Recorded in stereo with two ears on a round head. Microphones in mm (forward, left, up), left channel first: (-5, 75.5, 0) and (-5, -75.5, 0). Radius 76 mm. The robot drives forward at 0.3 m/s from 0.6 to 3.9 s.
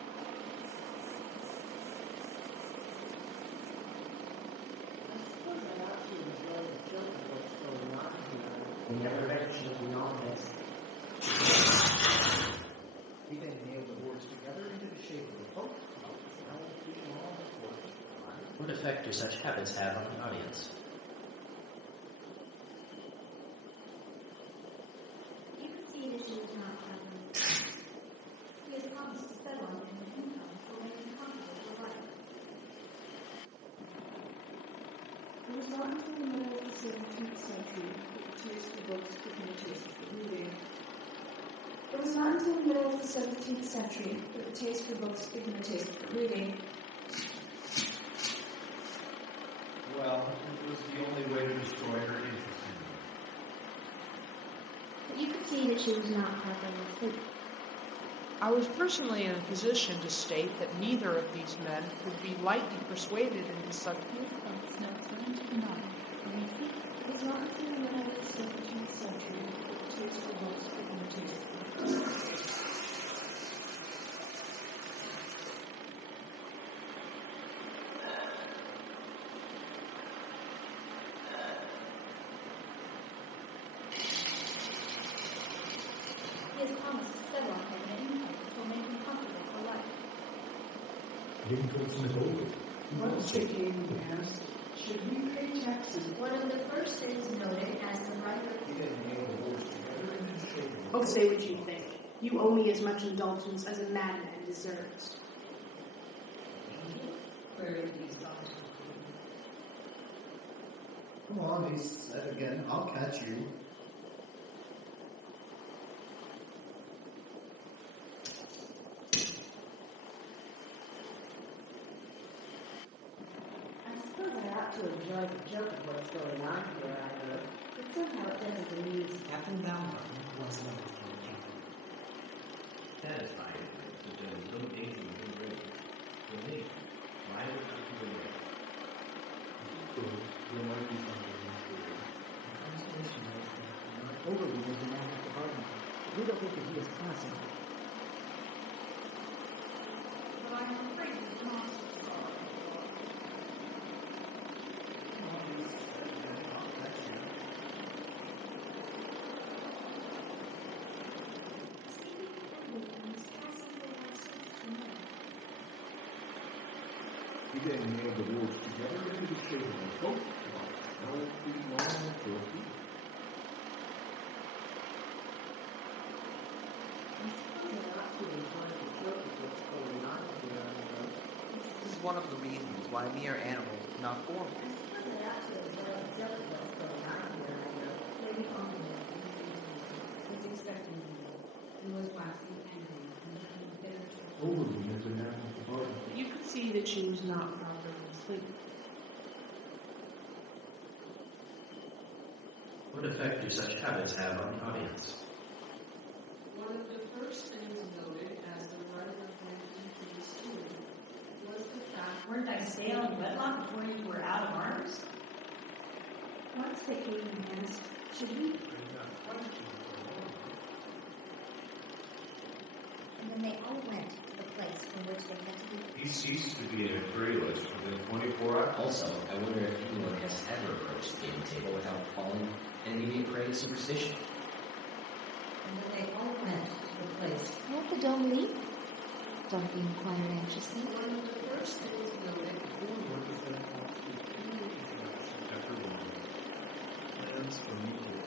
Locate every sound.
5.1 s a woman speaking: 50° right (ahead or behind), 0.6 m
8.9 s a woman speaking: 40° left (ahead or behind), 3.5 m
11.2 s tearing paper: 40° left (ahead or behind), 1.5 m
13.3 s a man speaking: 10° left (ahead or behind), 1.0 m
18.6 s a man speaking: 30° left (ahead or behind), 1.0 m
25.5 s a woman speaking: 90° right, 2.5 m
27.3 s tape being pulled: 60° right (ahead or behind), 2.5 m
28.7 s a woman speaking: 20° right (ahead or behind), 1.3 m
35.5 s a woman speaking: 35° left (ahead or behind), 2.5 m
41.9 s a woman speaking: 20° left (ahead or behind), 2.5 m
47.1 s a bird: 20° left (ahead or behind), 0.8 m
49.8 s a man speaking: 45° left (ahead or behind), 2.5 m
55.1 s a woman speaking: 30° right (ahead or behind), 0.6 m
58.4 s a woman speaking: centre (ahead or behind), 0.5 m
64.1 s a woman speaking: 30° right (ahead or behind), 0.6 m
67.0 s a woman speaking: 30° right (ahead or behind), 1.1 m
71.7 s a toilet flushing: 65° right (ahead or behind), 3 m
77.9 s breathing: 20° right (ahead or behind), 3.5 m
83.9 s frying: 45° right (ahead or behind), 2.0 m
86.5 s a woman speaking: 30° left (ahead or behind), 0.9 m
91.4 s a man speaking: 85° left, 1.8 m
92.9 s a woman speaking: 30° right (ahead or behind), 3 m
96.2 s a woman speaking: 10° left (ahead or behind), 2.5 m
98.7 s a man speaking: 55° left (ahead or behind), 2.5 m
100.9 s a woman speaking: 15° left (ahead or behind), 0.6 m
106.5 s a woman speaking: 35° left (ahead or behind), 3 m
111.3 s a man speaking: 55° right (ahead or behind), 1.4 m
118.2 s scissors: 70° left (ahead or behind), 1.5 m
123.8 s a woman speaking: 10° left (ahead or behind), 1.9 m
129.3 s a man speaking: 40° right (ahead or behind), 1.0 m
133.0 s a man speaking: 80° right, 3.5 m
139.6 s a man speaking: 40° left (ahead or behind), 2.5 m
142.4 s a man speaking: 55° left (ahead or behind), 1.7 m
144.2 s a man speaking: 25° right (ahead or behind), 0.7 m
150.4 s a woman speaking: 85° right, 3.5 m
155.1 s a man speaking: 85° left, 1.5 m
161.9 s a woman speaking: 25° right (ahead or behind), 1.9 m
167.5 s a man speaking: 40° left (ahead or behind), 2.0 m
171.8 s writing: 10° left (ahead or behind), 1.0 m
177.2 s a woman speaking: 80° right, 2.5 m
181.8 s a man speaking: centre (ahead or behind), 0.6 m
184.6 s a woman speaking: 60° left (ahead or behind), 1.0 m
188.2 s a woman speaking: 50° left (ahead or behind), 2.5 m
194.4 s a man speaking: 50° left (ahead or behind), 2 m
196.1 s a woman speaking: 40° right (ahead or behind), 0.7 m
202.9 s a man speaking: 10° right (ahead or behind), 2 m
206.5 s a woman speaking: 70° right (ahead or behind), 3 m
212.3 s a woman speaking: 25° left (ahead or behind), 3 m
216.5 s a woman speaking: 65° right (ahead or behind), 1.0 m
218.7 s a man speaking: 5° left (ahead or behind), 3 m
223.2 s a woman speaking: 45° right (ahead or behind), 0.9 m
225.9 s a man speaking: 50° left (ahead or behind), 2.5 m
228.8 s a man speaking: 5° right (ahead or behind), 1.4 m
235.6 s a woman speaking: 65° right (ahead or behind), 2 m
237.7 s a woman speaking: 25° right (ahead or behind), 0.6 m
240.9 s a woman speaking: 65° right (ahead or behind), 1.6 m
242.6 s a man speaking: 15° right (ahead or behind), 2.5 m
245.5 s a man speaking: 50° left (ahead or behind), 0.7 m